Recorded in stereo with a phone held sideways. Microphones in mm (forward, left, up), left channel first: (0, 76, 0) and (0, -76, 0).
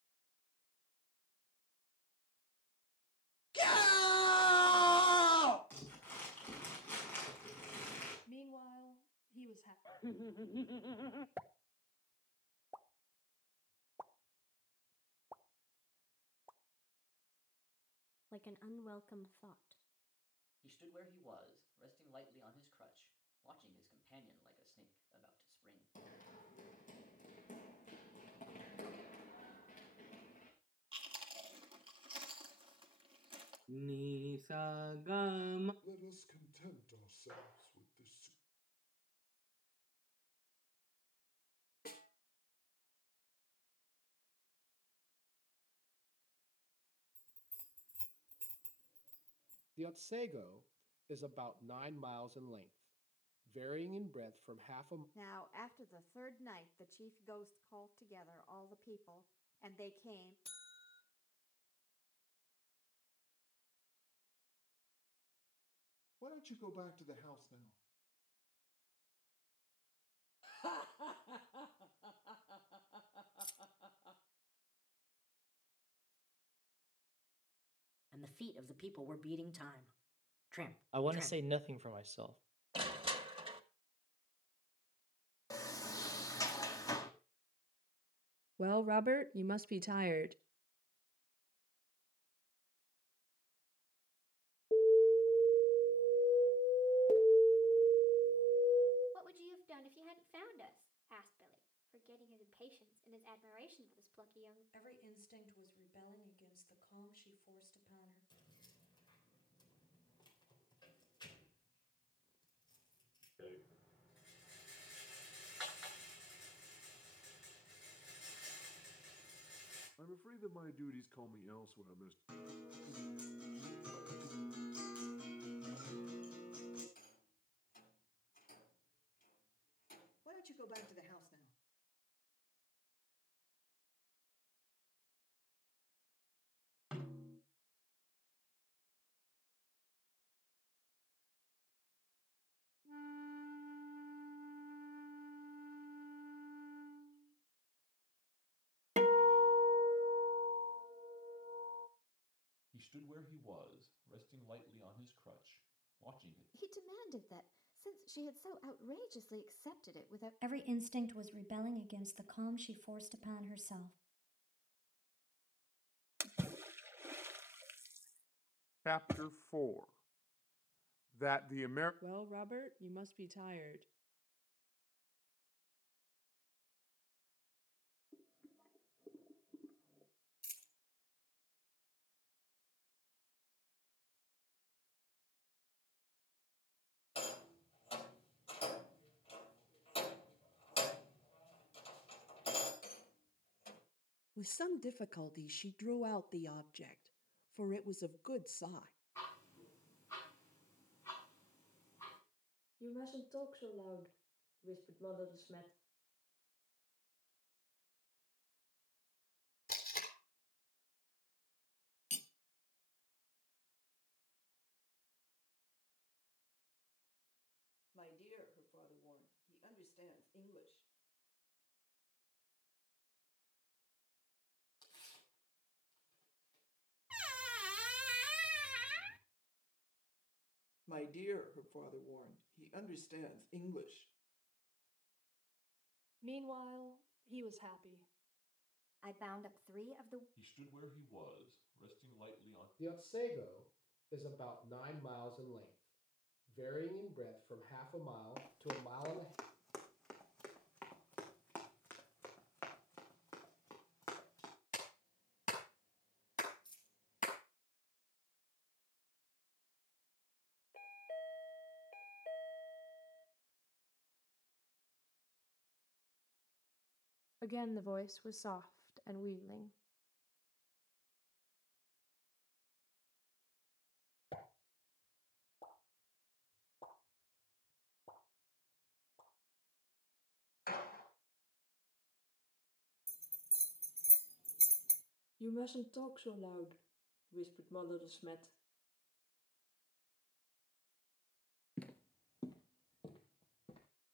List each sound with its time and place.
3.5 s a scream: 35° left (ahead or behind), 1.9 m
5.7 s crumpling: 10° left (ahead or behind), 6.5 m
8.3 s a woman speaking: 60° left (ahead or behind), 1.9 m
9.8 s laughter: 25° left (ahead or behind), 0.6 m
11.4 s a pop: 10° right (ahead or behind), 0.6 m
18.3 s a woman speaking: 10° left (ahead or behind), 1.0 m
20.6 s a man speaking: 5° left (ahead or behind), 6.5 m
25.9 s running footsteps: 60° left (ahead or behind), 2 m; by 30.5 s 55° left (ahead or behind), 6.5 m
30.9 s chewing: 35° right (ahead or behind), 1.9 m
33.7 s singing: 60° right (ahead or behind), 0.9 m
35.8 s a man speaking: 85° left, 3.5 m
37.3 s a gunshot: 5° right (ahead or behind), 9.5 m
41.9 s a snare drum: 80° left, 3 m
47.1 s a bell: 10° left (ahead or behind), 2.5 m
49.8 s a man speaking: 45° right (ahead or behind), 0.8 m
55.1 s a woman speaking: 15° left (ahead or behind), 1.4 m
60.5 s a buzzer: 40° right (ahead or behind), 1.4 m
66.2 s a man speaking: 50° left (ahead or behind), 1.7 m
70.4 s laughter: 35° left (ahead or behind), 1.5 m
73.4 s a dropped coin: 30° left (ahead or behind), 0.6 m
78.1 s a man speaking: centre (ahead or behind), 2 m
80.9 s a man speaking: 45° right (ahead or behind), 0.7 m
82.7 s crushing: 35° right (ahead or behind), 1.5 m
85.5 s a sliding door: 25° left (ahead or behind), 1.7 m
88.6 s a woman speaking: 75° right (ahead or behind), 0.6 m
94.7 s an alarm: 55° left (ahead or behind), 4 m
99.1 s a woman speaking: 10° right (ahead or behind), 2.5 m
104.7 s a woman speaking: 80° left, 3.5 m
108.3 s keys jangling: 30° left (ahead or behind), 3.5 m
113.4 s a rattle: 5° right (ahead or behind), 9.5 m
120.0 s a man speaking: 10° left (ahead or behind), 1.2 m
122.3 s a guitar: 10° right (ahead or behind), 9 m
127.0 s a rattle: 75° left (ahead or behind), 2.5 m
130.2 s a man speaking: 75° left (ahead or behind), 2.5 m
136.9 s a snare drum: 5° right (ahead or behind), 7 m
142.8 s a flute: 80° right, 0.8 m
149.0 s a guitar: 50° right (ahead or behind), 0.9 m
152.7 s a man speaking: 25° right (ahead or behind), 5 m
156.5 s a woman speaking: 25° left (ahead or behind), 1.3 m
160.4 s a woman speaking: 55° right (ahead or behind), 1.7 m
166.2 s a splash: 15° right (ahead or behind), 0.6 m
168.8 s a man speaking: 15° left (ahead or behind), 0.6 m
172.0 s a woman speaking: 60° right (ahead or behind), 0.7 m
178.1 s boiling: 5° left (ahead or behind), 1.3 m
180.4 s a dropped coin: 75° left (ahead or behind), 2.5 m
187.2 s a rattle: 40° left (ahead or behind), 3 m
192.8 s a rattle: 70° left (ahead or behind), 1.8 m
194.4 s a woman speaking: 70° left (ahead or behind), 0.7 m
199.2 s ticking: 15° left (ahead or behind), 6.5 m
202.8 s a woman speaking: 25° left (ahead or behind), 3 m
209.7 s tape being pulled: 80° left, 3.5 m
212.1 s cutlery clinking: 55° left (ahead or behind), 0.7 m
217.9 s a woman speaking: 45° left (ahead or behind), 5 m
224.8 s tearing paper: 30° left (ahead or behind), 8.5 m
227.1 s a squeak: 10° right (ahead or behind), 0.5 m
230.9 s a woman speaking: 60° left (ahead or behind), 2.5 m
236.2 s a woman speaking: 45° right (ahead or behind), 1.4 m
239.0 s a woman speaking: 10° right (ahead or behind), 2.5 m
240.4 s a man speaking: 35° left (ahead or behind), 7 m
242.8 s a man speaking: 35° left (ahead or behind), 3 m
248.4 s running footsteps: 10° right (ahead or behind), 3 m; by 254.5 s 20° left (ahead or behind), 7.5 m
254.7 s a clap: 60° left (ahead or behind), 5.5 m
256.6 s a dropped coin: 30° left (ahead or behind), 4.5 m
260.7 s a chime: 65° left (ahead or behind), 1.1 m
267.4 s a woman speaking: 20° left (ahead or behind), 1.1 m
274.3 s a pop: 35° left (ahead or behind), 2.5 m
280.7 s a gunshot: 90° left, 6 m
283.1 s a bell: 45° right (ahead or behind), 0.6 m
285.4 s a woman speaking: 35° left (ahead or behind), 2.5 m
291.8 s footsteps: 5° left (ahead or behind), 1.1 m; by 293.9 s 40° left (ahead or behind), 3 m